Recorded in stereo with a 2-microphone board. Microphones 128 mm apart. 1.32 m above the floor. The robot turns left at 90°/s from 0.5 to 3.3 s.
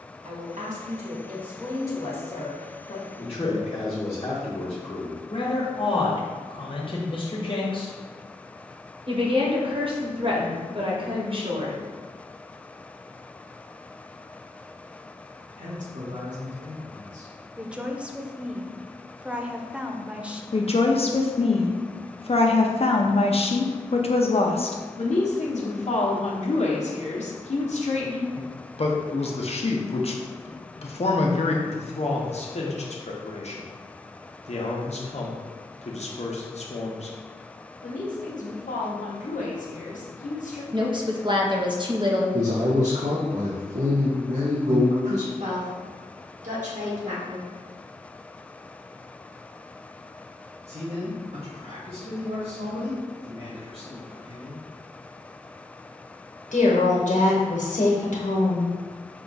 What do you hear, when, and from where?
0.2 s a woman speaking: 80° right, 1.3 m; by 3.1 s 45° left, 1.3 m
3.2 s a man speaking: 50° left (ahead or behind), 1.1 m; by 5.2 s 45° left (ahead or behind), 1.1 m
5.3 s a man speaking: 40° left (ahead or behind), 1.1 m
9.1 s a woman speaking: 45° right (ahead or behind), 1.0 m
15.6 s a man speaking: 75° right (ahead or behind), 1.6 m
17.6 s a woman speaking: 10° right (ahead or behind), 0.5 m
20.5 s a woman speaking: 50° left (ahead or behind), 0.6 m
25.0 s a woman speaking: 65° left (ahead or behind), 0.9 m
28.4 s a man speaking: 55° left (ahead or behind), 0.7 m
31.6 s a man speaking: 60° left (ahead or behind), 0.8 m
37.8 s a woman speaking: 85° left, 1.0 m
40.7 s a woman speaking: 40° right (ahead or behind), 0.7 m
42.3 s a man speaking: 60° right (ahead or behind), 0.7 m
45.4 s a woman speaking: 75° right (ahead or behind), 1.7 m
50.6 s a man speaking: 50° right (ahead or behind), 1.8 m
56.5 s a woman speaking: 80° left, 1.1 m